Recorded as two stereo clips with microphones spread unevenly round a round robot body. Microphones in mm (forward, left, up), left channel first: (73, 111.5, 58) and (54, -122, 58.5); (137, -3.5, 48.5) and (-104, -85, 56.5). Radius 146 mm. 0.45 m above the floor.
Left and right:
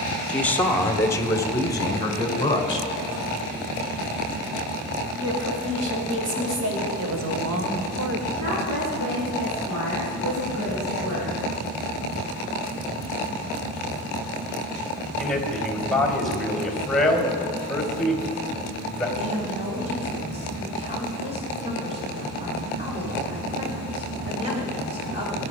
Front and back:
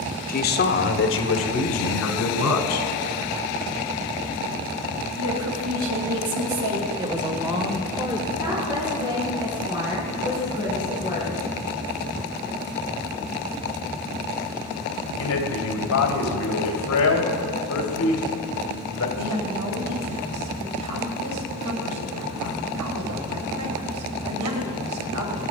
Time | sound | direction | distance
0.3 | a man speaking | straight ahead | 1.2 m
5.2 | a woman speaking | 135° right | 3 m
7.0 | a woman speaking | 90° right | 1.8 m
8.4 | a woman speaking | 85° right | 4.5 m
15.2 | a man speaking | 5° right | 3 m
19.2 | a woman speaking | 160° right | 2.5 m